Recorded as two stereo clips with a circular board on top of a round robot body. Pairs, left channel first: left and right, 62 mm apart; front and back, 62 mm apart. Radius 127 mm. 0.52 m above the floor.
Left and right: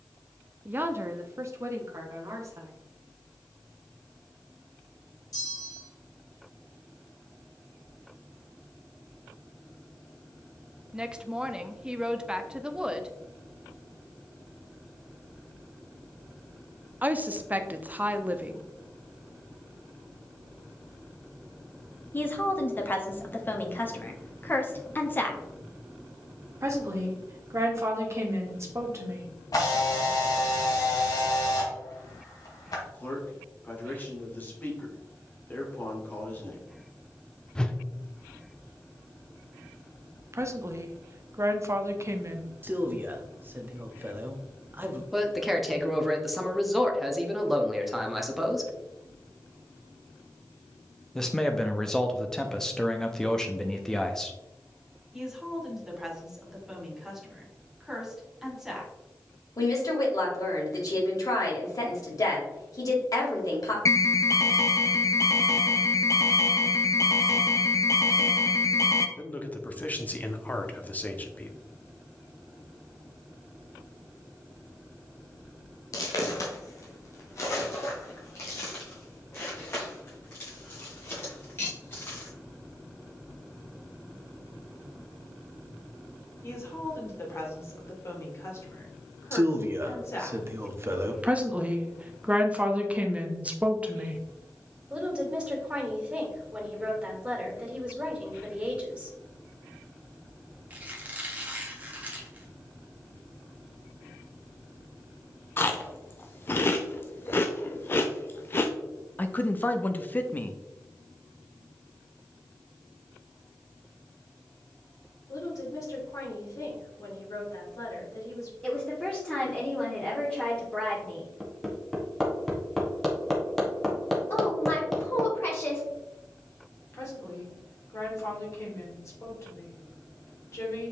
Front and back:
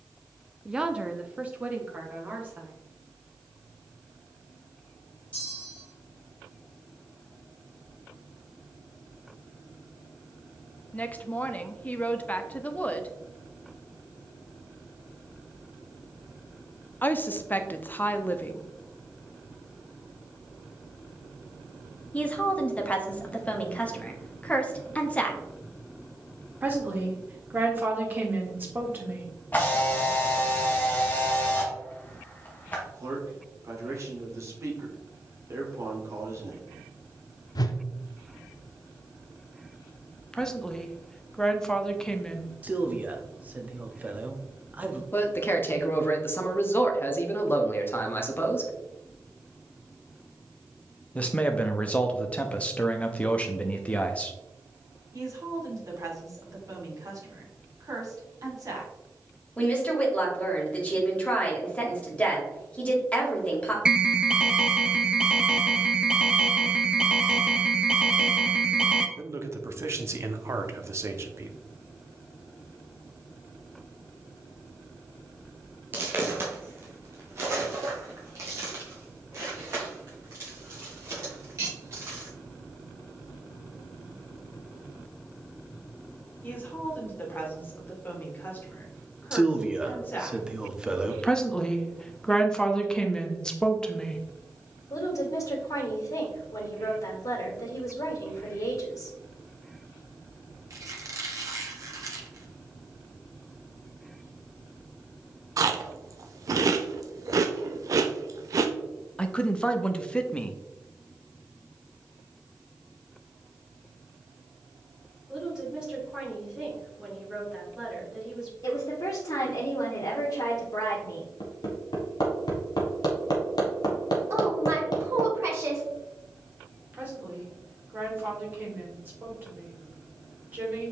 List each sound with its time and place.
0.7 s a woman speaking: 110° right, 0.7 m; by 2.7 s 120° right, 1.5 m
5.3 s a bell: 70° left, 2.5 m
10.9 s a woman speaking: 30° right, 0.8 m
17.0 s a woman speaking: 40° right, 0.8 m
22.1 s a woman speaking: 55° left, 1.4 m
26.6 s a woman speaking: 125° right, 1.9 m
29.5 s a camera shutter: 65° left, 1.4 m
32.9 s a man speaking: 150° left, 1.9 m
37.5 s a whoosh: 10° left, 0.5 m
40.3 s a woman speaking: 75° right, 0.9 m
42.6 s a man speaking: 130° right, 1.2 m
45.1 s a man speaking: 5° right, 1.3 m
51.1 s a man speaking: 20° left, 0.8 m
55.1 s a woman speaking: 175° right, 2.5 m
59.6 s a woman speaking: 70° left, 2.5 m
63.9 s an alarm: 105° left, 0.8 m
69.2 s a man speaking: 150° left, 1.0 m
75.9 s footsteps: 120° left, 0.7 m; by 82.3 s 135° left, 5 m
81.6 s cutlery clinking: 140° left, 2.5 m
86.4 s a woman speaking: 55° left, 2.5 m
89.3 s a man speaking: 110° right, 1.2 m
91.2 s a woman speaking: 60° right, 1.1 m
94.9 s a woman speaking: 20° right, 2 m
100.7 s a squeak: 155° right, 1.7 m
105.6 s chewing: 145° left, 0.5 m
109.2 s a man speaking: 60° left, 0.8 m
115.3 s a woman speaking: 105° left, 2.5 m
118.6 s a woman speaking: 10° left, 1.5 m
121.4 s hammering: straight ahead, 1.2 m
124.3 s a woman speaking: 140° left, 3 m
126.9 s a woman speaking: 125° left, 2.5 m